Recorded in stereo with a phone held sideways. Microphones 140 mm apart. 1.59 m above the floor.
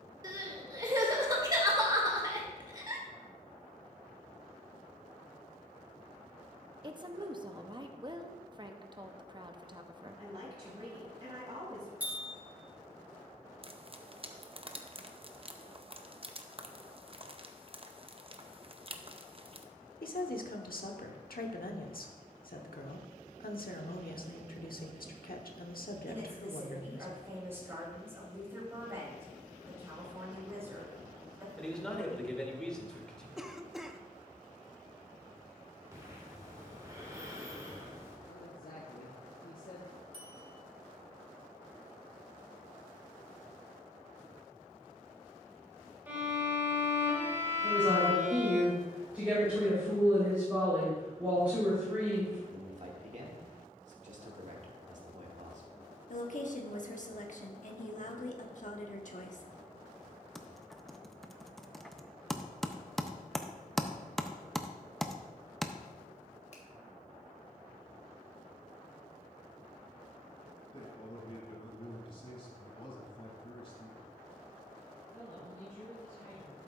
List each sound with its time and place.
0.2 s crying: 25° right (ahead or behind), 1.8 m
6.8 s a woman speaking: 30° right (ahead or behind), 0.8 m
10.2 s a woman speaking: 30° right (ahead or behind), 4.5 m
12.0 s a bell: 10° right (ahead or behind), 3 m
13.6 s frying: 40° right (ahead or behind), 0.6 m
20.0 s a woman speaking: 75° left (ahead or behind), 1.2 m
26.1 s a woman speaking: 15° right (ahead or behind), 4.5 m
31.6 s a man speaking: 5° left (ahead or behind), 2 m
33.4 s a cough: 5° right (ahead or behind), 0.8 m
35.9 s breathing: 25° right (ahead or behind), 3 m
38.3 s a man speaking: 75° left (ahead or behind), 1.3 m
40.1 s a bell: 70° left (ahead or behind), 2.5 m
46.1 s a violin: 15° right (ahead or behind), 2.5 m
47.6 s a woman speaking: 10° right (ahead or behind), 4 m
52.5 s a man speaking: 55° right (ahead or behind), 2 m
56.1 s a woman speaking: 55° left (ahead or behind), 1.3 m
60.4 s typing on a keyboard: centre (ahead or behind), 0.6 m
66.5 s a finger snap: 50° left (ahead or behind), 1.4 m
70.7 s a man speaking: 35° left (ahead or behind), 2.5 m
75.1 s a woman speaking: 25° left (ahead or behind), 4 m